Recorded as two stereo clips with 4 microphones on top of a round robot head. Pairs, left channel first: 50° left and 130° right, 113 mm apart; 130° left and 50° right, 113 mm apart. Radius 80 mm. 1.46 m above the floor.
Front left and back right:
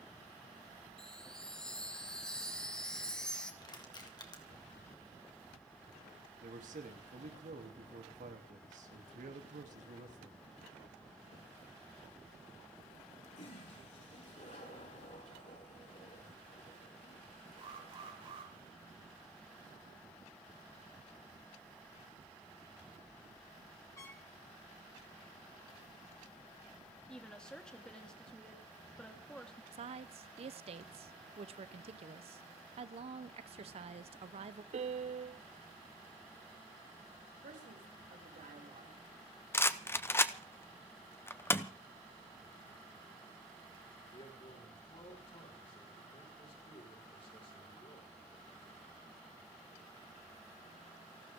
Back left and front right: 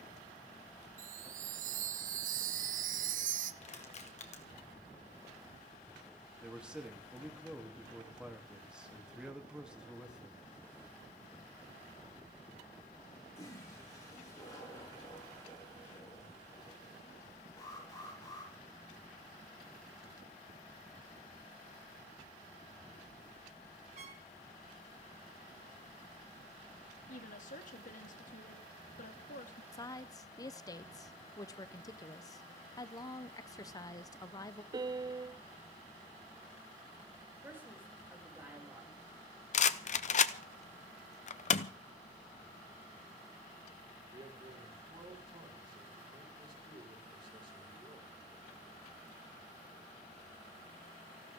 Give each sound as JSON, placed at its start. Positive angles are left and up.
{"t": 1.0, "sound": "a chime", "azimuth_deg": -35, "distance_m": 0.9}
{"t": 3.6, "sound": "crushing", "azimuth_deg": 100, "distance_m": 2.5}
{"t": 6.4, "sound": "a man speaking", "azimuth_deg": -130, "distance_m": 3.0}
{"t": 13.3, "sound": "a toilet flushing", "azimuth_deg": 70, "distance_m": 7.5}
{"t": 17.6, "sound": "an alarm", "azimuth_deg": -170, "distance_m": 7.5}
{"t": 24.0, "sound": "a trumpet", "azimuth_deg": -20, "distance_m": 1.9}
{"t": 27.1, "sound": "a woman speaking", "azimuth_deg": 130, "distance_m": 2.5}
{"t": 29.7, "sound": "a woman speaking", "azimuth_deg": -170, "distance_m": 0.8}
{"t": 34.7, "sound": "a piano", "azimuth_deg": -105, "distance_m": 0.6}
{"t": 37.4, "sound": "a man speaking", "azimuth_deg": -120, "distance_m": 6.5}
{"t": 39.5, "sound": "a rattle", "azimuth_deg": 120, "distance_m": 1.0}
{"t": 44.1, "sound": "a man speaking", "azimuth_deg": 0, "distance_m": 5.0}